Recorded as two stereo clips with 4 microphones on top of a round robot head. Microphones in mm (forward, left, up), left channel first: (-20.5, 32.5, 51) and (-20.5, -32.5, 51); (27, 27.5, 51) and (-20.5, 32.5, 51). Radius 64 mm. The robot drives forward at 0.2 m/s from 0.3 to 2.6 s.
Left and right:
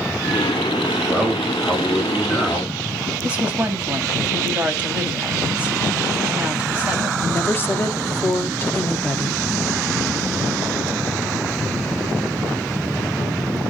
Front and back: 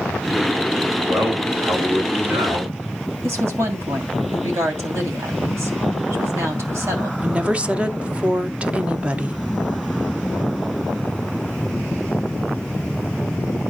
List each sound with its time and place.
1.1 s a man speaking: straight behind, 6 m
3.2 s a woman speaking: 160° right, 2.5 m
7.2 s a woman speaking: 125° left, 1.0 m